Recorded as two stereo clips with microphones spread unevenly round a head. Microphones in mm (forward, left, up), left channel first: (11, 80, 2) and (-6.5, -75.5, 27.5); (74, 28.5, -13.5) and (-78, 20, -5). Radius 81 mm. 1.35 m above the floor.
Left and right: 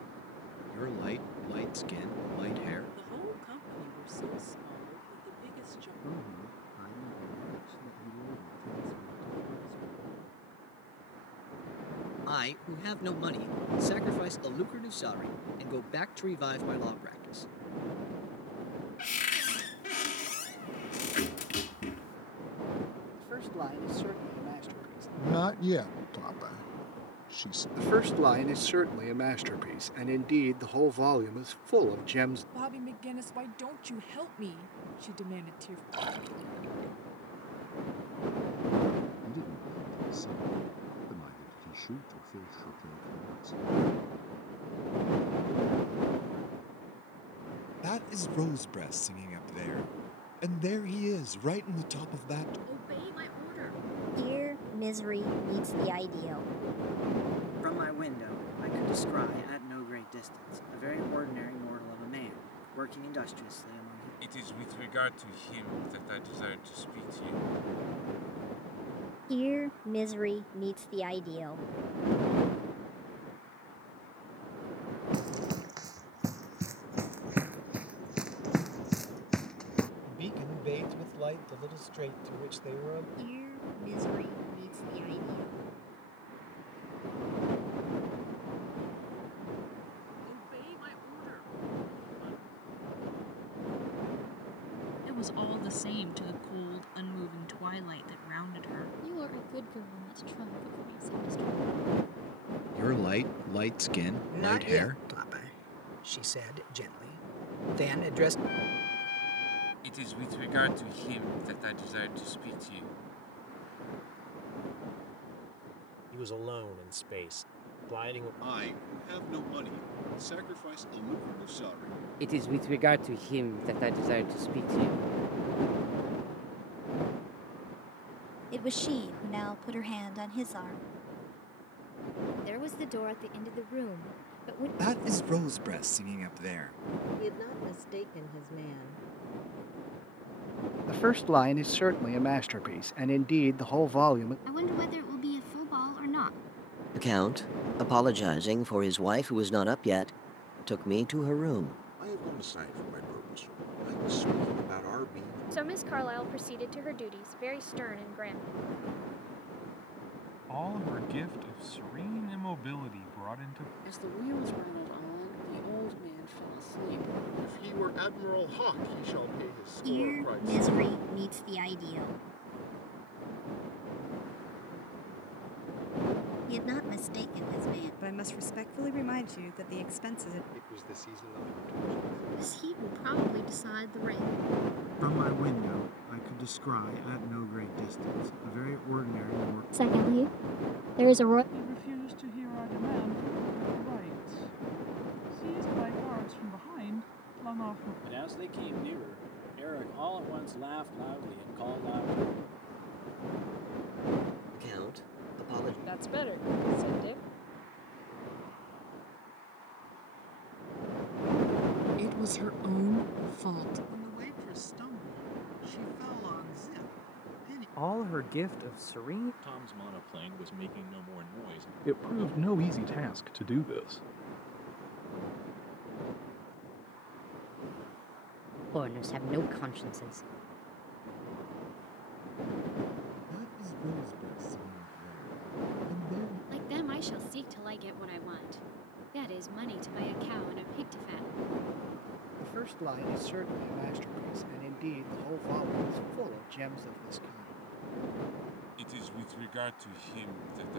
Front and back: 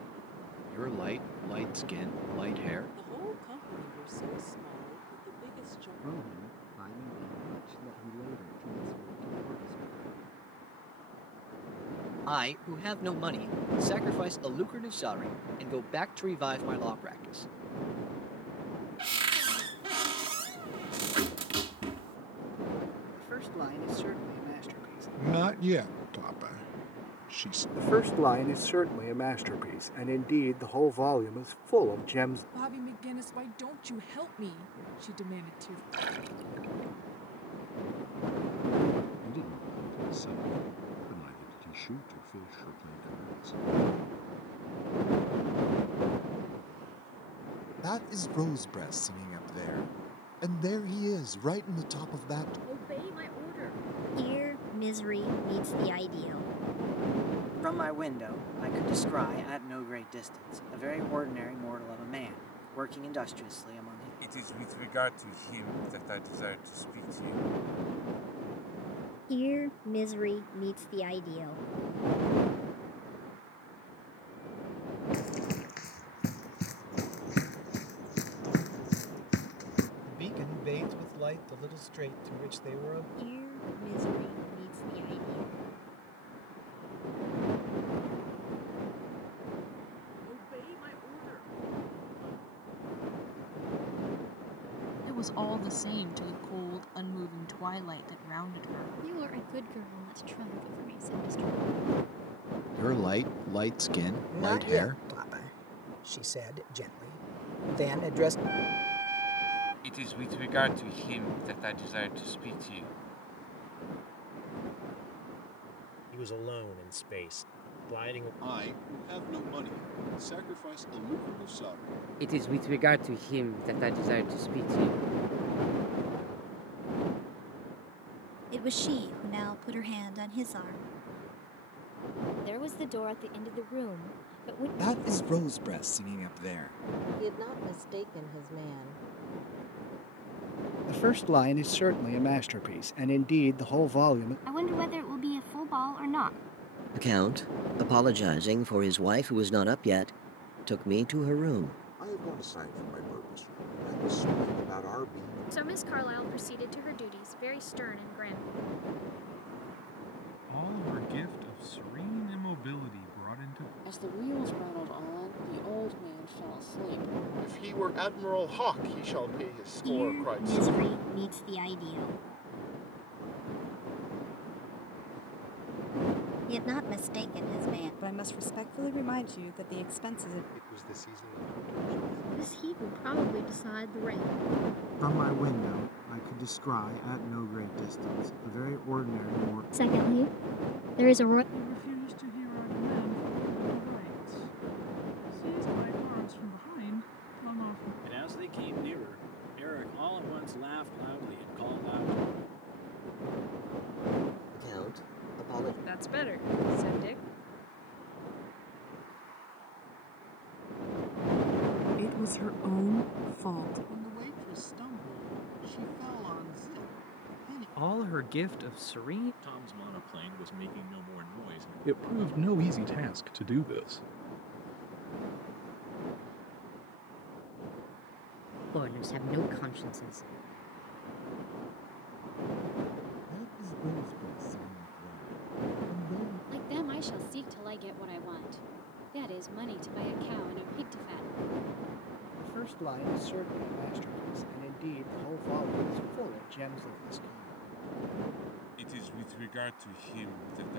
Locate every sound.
0.7 s a man speaking: 100° left
3.0 s a woman speaking: 115° right
6.0 s a man speaking: 100° left
12.3 s a man speaking: 100° left
19.0 s a cupboard door: 125° left
23.2 s a man speaking: 160° right
25.2 s a man speaking: 145° left
27.8 s a man speaking: 75° right
32.5 s a woman speaking: 140° right
35.9 s a splash: 155° right
39.2 s a man speaking: 15° left
47.8 s a man speaking: 60° left
52.7 s a woman speaking: 95° right
54.2 s a woman speaking: 25° right
57.6 s a man speaking: 100° left
64.2 s a man speaking: 75° left
69.3 s a woman speaking: 5° left
75.1 s running footsteps: 35° right; by 79.9 s straight ahead
80.1 s a man speaking: 150° right
83.2 s a woman speaking: 55° right
90.3 s a woman speaking: 100° right
95.1 s a woman speaking: 70° left
99.0 s a woman speaking: 145° left
102.8 s a man speaking: 65° left
104.3 s a man speaking: 105° right
108.5 s a trumpet: 110° left
109.8 s a man speaking: 85° left
116.1 s a man speaking: 40° right
118.4 s a man speaking: 115° right
122.2 s a man speaking: 140° right
128.5 s a woman speaking: 170° left
132.4 s a woman speaking: 55° left
134.8 s a man speaking: 55° right
137.2 s a woman speaking: 125° left
140.9 s a man speaking: 15° left
144.5 s a woman speaking: 105° left
146.9 s a man speaking: 170° left
152.0 s a man speaking: 65° right
155.5 s a woman speaking: 10° right
160.5 s a man speaking: 5° right
163.8 s a woman speaking: 60° left
167.4 s a man speaking: 95° left
169.8 s a woman speaking: 55° right
176.5 s a woman speaking: 100° left
178.0 s a woman speaking: 60° left
180.5 s a man speaking: 15° right
182.4 s a woman speaking: 80° right
185.0 s a man speaking: 70° left
189.7 s a woman speaking: 35° right
191.5 s a woman speaking: 15° right
198.0 s a man speaking: 160° right
204.5 s a man speaking: 65° right
205.9 s a woman speaking: 25° left
212.0 s a woman speaking: 75° right
213.9 s a woman speaking: 115° right
217.8 s a man speaking: 10° left
219.4 s a man speaking: 155° right
221.8 s a man speaking: 160° left
228.7 s a woman speaking: straight ahead
233.3 s a man speaking: 50° right
236.5 s a woman speaking: 115° right
242.4 s a man speaking: 50° right
248.8 s a man speaking: 45° right